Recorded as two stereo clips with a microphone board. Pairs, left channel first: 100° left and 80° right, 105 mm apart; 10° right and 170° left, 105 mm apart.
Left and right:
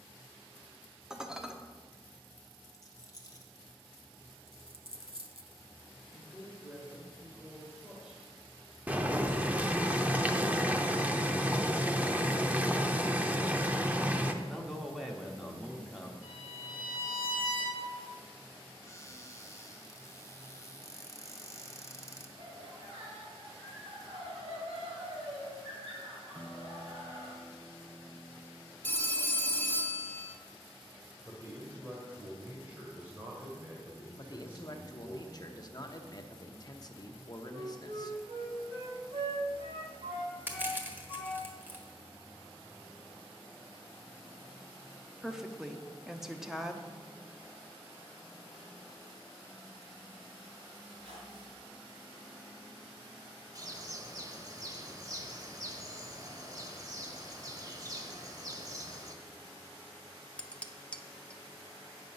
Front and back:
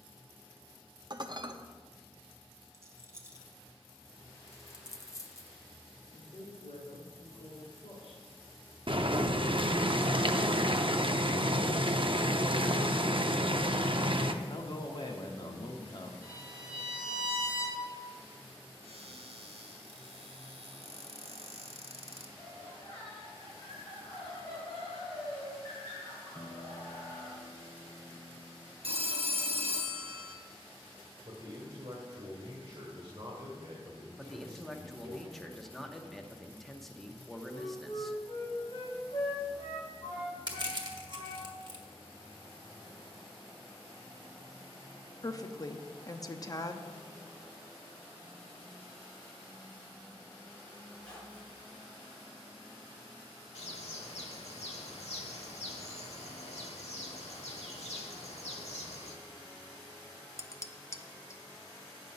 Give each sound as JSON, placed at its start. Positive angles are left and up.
{"t": 1.1, "sound": "dishes clattering", "azimuth_deg": -160, "distance_m": 0.6}
{"t": 2.7, "sound": "a rattle", "azimuth_deg": 125, "distance_m": 0.9}
{"t": 4.5, "sound": "a dropped coin", "azimuth_deg": -65, "distance_m": 1.0}
{"t": 6.1, "sound": "a woman speaking", "azimuth_deg": 0, "distance_m": 3.0}
{"t": 8.9, "sound": "boiling", "azimuth_deg": -150, "distance_m": 0.6}
{"t": 14.4, "sound": "a man speaking", "azimuth_deg": 10, "distance_m": 1.3}
{"t": 16.2, "sound": "a violin", "azimuth_deg": -115, "distance_m": 4.5}
{"t": 18.8, "sound": "a cupboard door", "azimuth_deg": 160, "distance_m": 0.9}
{"t": 22.4, "sound": "laughter", "azimuth_deg": -80, "distance_m": 2.5}
{"t": 26.4, "sound": "a piano", "azimuth_deg": -70, "distance_m": 3.5}
{"t": 28.8, "sound": "a phone ringing", "azimuth_deg": 170, "distance_m": 1.0}
{"t": 31.2, "sound": "a man speaking", "azimuth_deg": -145, "distance_m": 2.0}
{"t": 34.2, "sound": "a man speaking", "azimuth_deg": 75, "distance_m": 0.8}
{"t": 37.5, "sound": "a flute", "azimuth_deg": -70, "distance_m": 4.0}
{"t": 40.5, "sound": "crushing", "azimuth_deg": -150, "distance_m": 1.3}
{"t": 45.2, "sound": "a woman speaking", "azimuth_deg": 5, "distance_m": 0.6}
{"t": 50.9, "sound": "a squeak", "azimuth_deg": -90, "distance_m": 3.5}
{"t": 53.5, "sound": "a bird", "azimuth_deg": -25, "distance_m": 1.1}
{"t": 60.4, "sound": "dishes clattering", "azimuth_deg": 30, "distance_m": 0.5}